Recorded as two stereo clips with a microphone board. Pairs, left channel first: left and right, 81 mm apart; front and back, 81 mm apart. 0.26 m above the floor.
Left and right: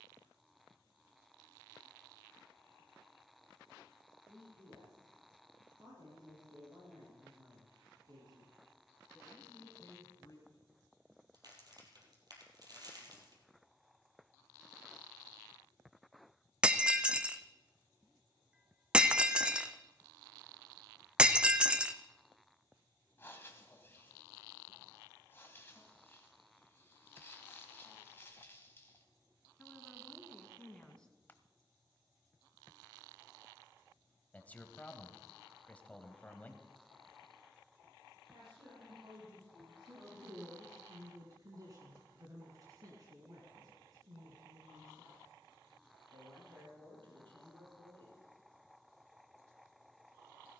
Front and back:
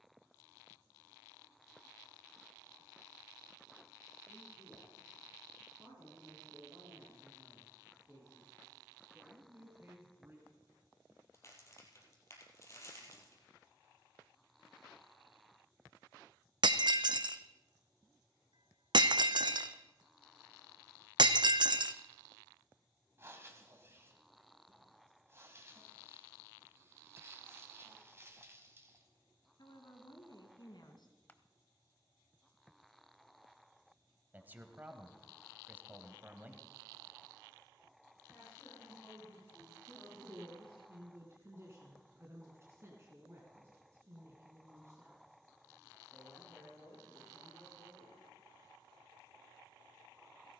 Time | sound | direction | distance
4.3 | a man speaking | 110° right | 9.5 m
9.1 | a man speaking | 130° left | 3.5 m
11.3 | a crack | 55° right | 3 m
16.6 | breaking glass | 170° right | 0.7 m
23.2 | breathing | 140° left | 2 m
29.6 | a woman speaking | 10° left | 2 m
31.3 | crushing | 45° left | 0.8 m
34.3 | a man speaking | 140° left | 1.5 m
38.3 | a woman speaking | 90° right | 8.5 m
39.9 | a woman speaking | 130° right | 2.5 m
46.1 | a man speaking | 85° right | 8 m